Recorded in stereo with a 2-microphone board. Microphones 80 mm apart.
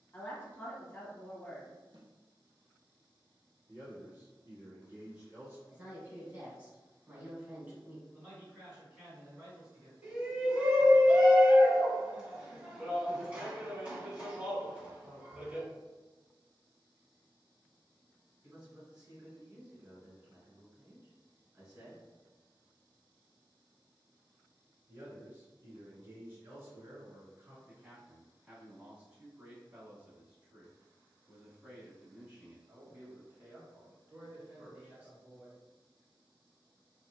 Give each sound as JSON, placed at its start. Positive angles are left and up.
{"t": 0.1, "sound": "a woman speaking", "side_deg": 20, "distance_m": 1.1}
{"t": 1.9, "sound": "a snare drum", "side_deg": -65, "distance_m": 0.8}
{"t": 3.7, "sound": "a man speaking", "side_deg": -25, "distance_m": 1.3}
{"t": 5.7, "sound": "a woman speaking", "side_deg": -20, "distance_m": 1.1}
{"t": 8.1, "sound": "a man speaking", "side_deg": -15, "distance_m": 1.6}
{"t": 10.0, "sound": "a shout", "side_deg": -15, "distance_m": 1.3}
{"t": 18.4, "sound": "a man speaking", "side_deg": -15, "distance_m": 1.8}
{"t": 24.9, "sound": "a man speaking", "side_deg": -30, "distance_m": 1.9}
{"t": 27.7, "sound": "a man speaking", "side_deg": -20, "distance_m": 1.0}
{"t": 32.7, "sound": "a man speaking", "side_deg": -25, "distance_m": 1.1}
{"t": 34.1, "sound": "a man speaking", "side_deg": -20, "distance_m": 1.5}